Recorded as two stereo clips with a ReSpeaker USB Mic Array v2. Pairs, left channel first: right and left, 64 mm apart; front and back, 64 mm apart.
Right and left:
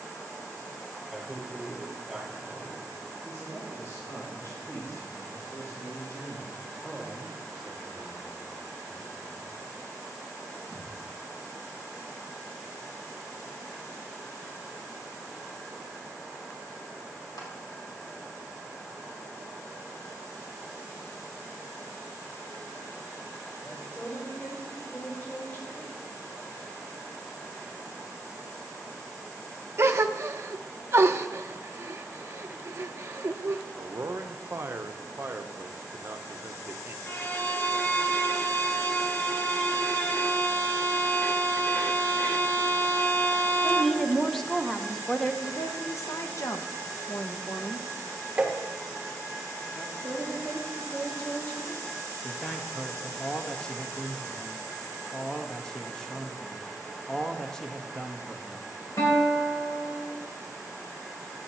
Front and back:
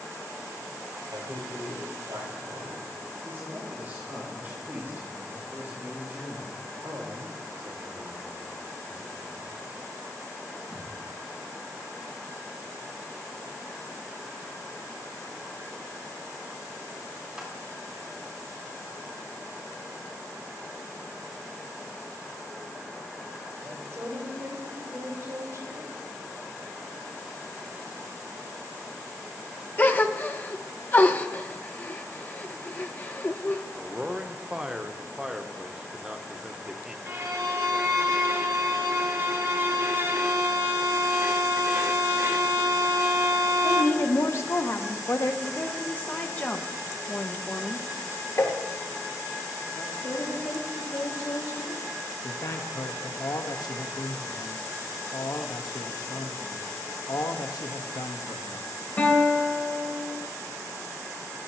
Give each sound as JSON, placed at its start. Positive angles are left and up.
{"t": 1.1, "sound": "a man speaking", "azimuth_deg": 175, "distance_m": 4.5}
{"t": 3.2, "sound": "a man speaking", "azimuth_deg": -125, "distance_m": 4.0}
{"t": 6.8, "sound": "a man speaking", "azimuth_deg": 175, "distance_m": 1.7}
{"t": 10.7, "sound": "a thud", "azimuth_deg": -100, "distance_m": 3.5}
{"t": 17.4, "sound": "crushing", "azimuth_deg": -100, "distance_m": 4.0}
{"t": 23.6, "sound": "a woman speaking", "azimuth_deg": -150, "distance_m": 4.0}
{"t": 29.8, "sound": "a gasp", "azimuth_deg": 50, "distance_m": 0.7}
{"t": 33.8, "sound": "a man speaking", "azimuth_deg": 110, "distance_m": 0.7}
{"t": 37.1, "sound": "a violin", "azimuth_deg": -140, "distance_m": 1.2}
{"t": 43.6, "sound": "a woman speaking", "azimuth_deg": -5, "distance_m": 0.9}
{"t": 45.4, "sound": "a woman speaking", "azimuth_deg": -60, "distance_m": 1.0}
{"t": 48.4, "sound": "tapping", "azimuth_deg": 15, "distance_m": 1.7}
{"t": 49.8, "sound": "a woman speaking", "azimuth_deg": -15, "distance_m": 2.5}
{"t": 52.2, "sound": "a man speaking", "azimuth_deg": -10, "distance_m": 1.1}
{"t": 59.0, "sound": "a guitar", "azimuth_deg": -60, "distance_m": 3.0}